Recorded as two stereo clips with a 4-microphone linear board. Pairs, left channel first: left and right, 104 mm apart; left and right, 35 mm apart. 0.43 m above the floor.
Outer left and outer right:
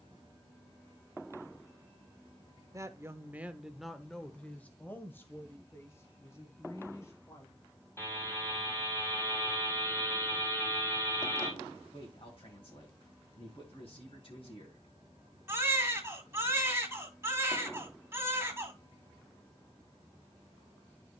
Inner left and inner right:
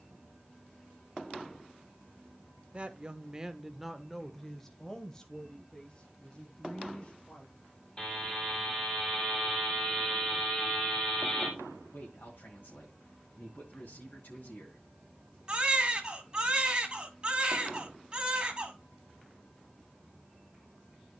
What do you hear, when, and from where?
2.7 s a woman speaking: 30° right (ahead or behind), 0.9 m; by 7.6 s 30° left (ahead or behind), 3 m
8.0 s a buzzer: 25° left (ahead or behind), 8 m
11.9 s a man speaking: 60° left (ahead or behind), 2.5 m
15.5 s a baby crying: 25° right (ahead or behind), 1.7 m